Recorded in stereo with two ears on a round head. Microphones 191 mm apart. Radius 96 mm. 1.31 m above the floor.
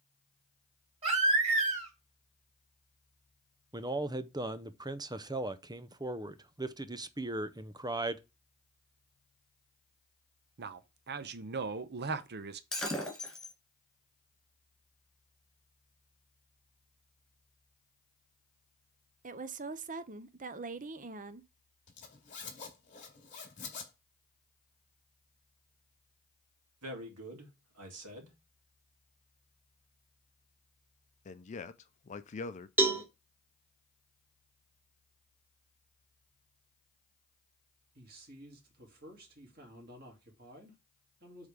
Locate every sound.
1.0 s a baby crying: 30° right (ahead or behind), 2.5 m
3.7 s a man speaking: 20° right (ahead or behind), 0.6 m
10.6 s a man speaking: 50° right (ahead or behind), 0.6 m
12.7 s breaking glass: 5° left (ahead or behind), 1.7 m
19.2 s a woman speaking: 40° right (ahead or behind), 0.6 m
21.9 s a zipper: 40° left (ahead or behind), 1.9 m
26.8 s a man speaking: 85° right, 2.5 m
31.2 s a man speaking: 35° left (ahead or behind), 0.6 m
32.8 s a cowbell: 10° right (ahead or behind), 1.4 m
38.0 s a man speaking: 45° right (ahead or behind), 2.5 m